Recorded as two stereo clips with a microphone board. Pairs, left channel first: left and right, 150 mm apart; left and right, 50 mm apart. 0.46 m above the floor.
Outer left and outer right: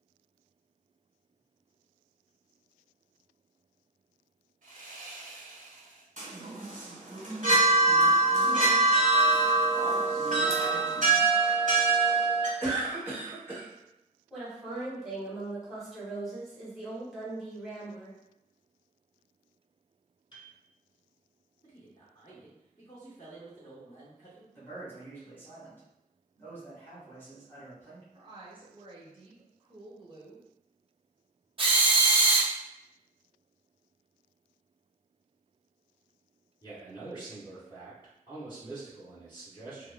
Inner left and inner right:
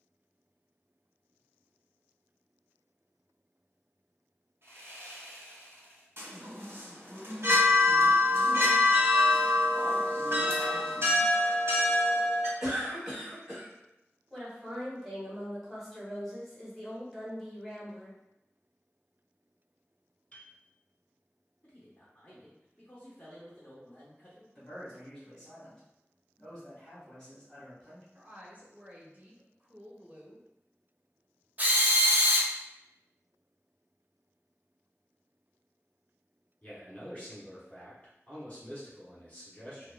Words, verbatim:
What a fine thing among the cluster roses is the old Dundee Rambler. But he did not mind it, because he fell in with an old man cutting. The birds are usually silent. Those that have voices utter a plaint. Her eyes were a deep, cool blue. Yet another singular fact, almost mystical in its suggestion,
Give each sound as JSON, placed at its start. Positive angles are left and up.
{"t": 4.6, "sound": "sawing", "side_deg": -60, "distance_m": 0.8}
{"t": 6.2, "sound": "a chime", "side_deg": -60, "distance_m": 1.0}
{"t": 12.6, "sound": "a cough", "side_deg": -5, "distance_m": 1.9}
{"t": 14.3, "sound": "a woman speaking", "side_deg": 0, "distance_m": 1.1}
{"t": 20.3, "sound": "a piano", "side_deg": 30, "distance_m": 0.7}
{"t": 21.6, "sound": "a man speaking", "side_deg": 30, "distance_m": 0.8}
{"t": 24.6, "sound": "a man speaking", "side_deg": 15, "distance_m": 1.3}
{"t": 28.1, "sound": "a woman speaking", "side_deg": -35, "distance_m": 0.8}
{"t": 31.6, "sound": "a drill", "side_deg": -35, "distance_m": 0.6}
{"t": 36.6, "sound": "a man speaking", "side_deg": 30, "distance_m": 1.1}